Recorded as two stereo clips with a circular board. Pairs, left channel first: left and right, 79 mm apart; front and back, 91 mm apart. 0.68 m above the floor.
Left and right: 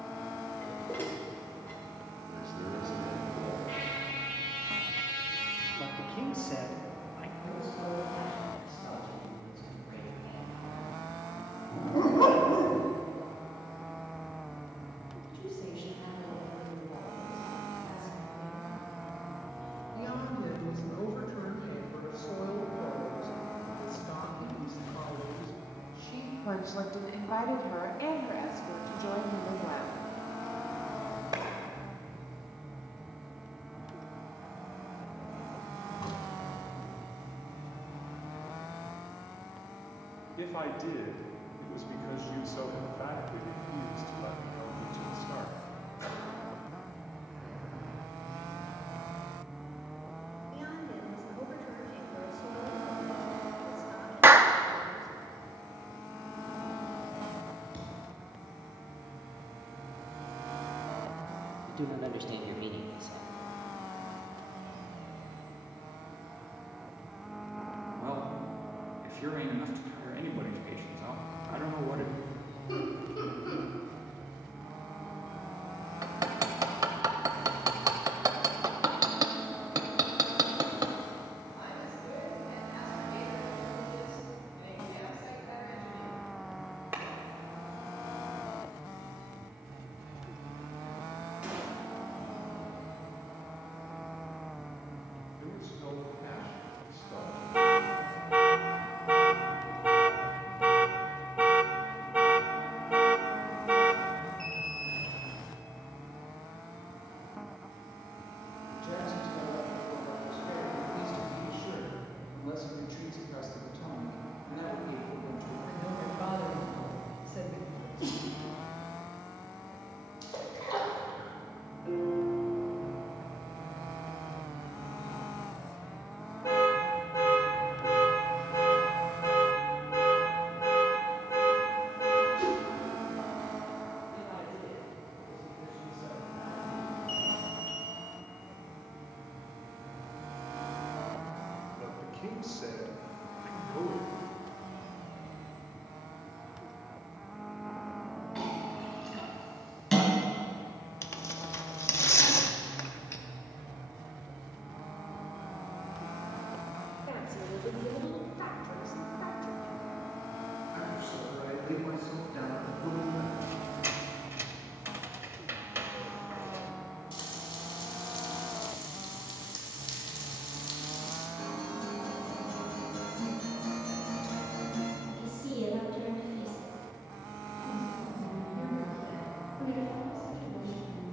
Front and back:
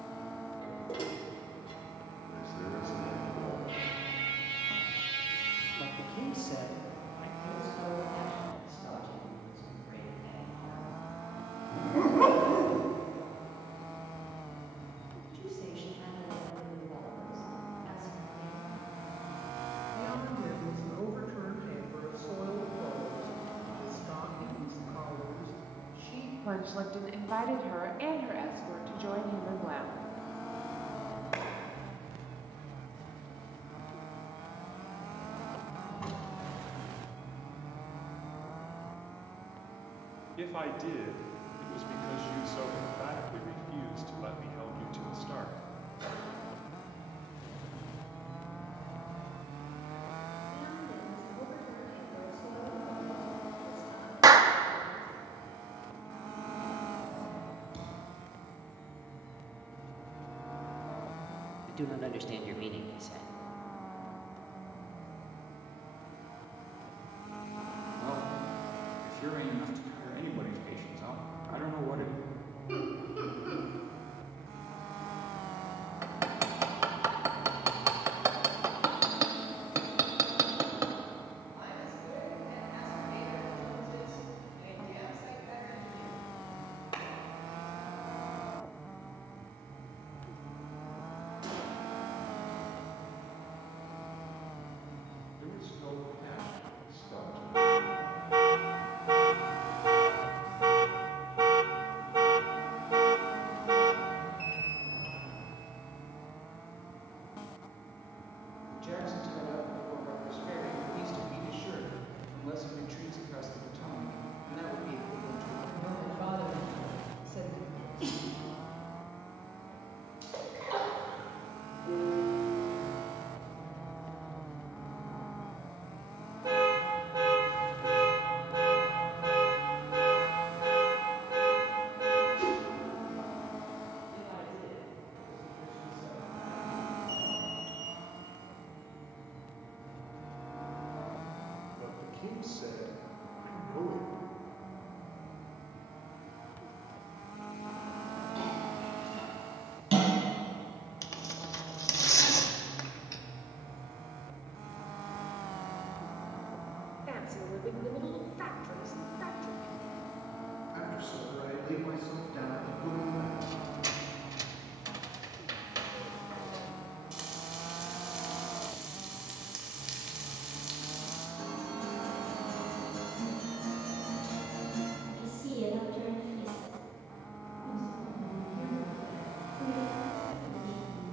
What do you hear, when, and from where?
0.6 s dishes clattering: 25° left, 1.9 m
2.3 s a man speaking: 60° right, 1.5 m
3.7 s a trumpet: 145° left, 4.5 m
5.8 s a man speaking: 15° left, 1.4 m
7.4 s a man speaking: 60° left, 5.5 m
11.7 s a dog barking: 70° left, 1.2 m
15.2 s a woman speaking: 95° left, 5 m
19.9 s a woman speaking: 115° left, 2 m
26.4 s a woman speaking: 115° left, 0.9 m
31.3 s a clap: 55° right, 2.5 m
36.0 s a crack: 80° left, 1.1 m
40.4 s a man speaking: 100° left, 1.3 m
46.0 s a microwave: 140° left, 3 m
50.5 s a woman speaking: straight ahead, 2 m
54.2 s a clap: 145° right, 0.6 m
57.7 s a thud: 165° left, 3.5 m
61.7 s a man speaking: 90° right, 1.0 m
68.0 s a man speaking: 140° right, 1.7 m
72.7 s laughter: 110° left, 3 m
76.0 s hammering: 125° right, 0.7 m
81.5 s a woman speaking: 120° left, 5 m
86.9 s a clap: 25° right, 1.9 m
91.4 s a gunshot: 160° right, 1.8 m
95.4 s a man speaking: 35° left, 3 m
97.5 s an alarm: 155° right, 0.6 m
104.4 s an alarm: 5° left, 1.5 m
108.7 s a woman speaking: 95° left, 2.5 m
115.7 s a woman speaking: 165° left, 2.5 m
117.8 s a sneeze: 80° left, 1.8 m
120.2 s a splash: 115° left, 2.5 m
121.8 s a piano: 170° left, 4.5 m
126.4 s an alarm: 135° left, 2 m
132.4 s a whoosh: 105° left, 5 m
134.1 s a man speaking: 135° left, 3.5 m
137.1 s an alarm: 20° left, 2.5 m
141.8 s a man speaking: straight behind, 1.6 m
148.3 s a clink: 175° left, 4 m
151.0 s tearing paper: 45° left, 0.7 m
157.1 s a woman speaking: 85° left, 1.8 m
160.7 s a man speaking: 40° left, 5 m
163.4 s a squeak: 140° right, 0.6 m
167.1 s frying: 100° left, 1.6 m
171.4 s a guitar: 80° left, 5.5 m
175.1 s a woman speaking: 115° left, 5 m
177.6 s a woman speaking: 50° left, 4 m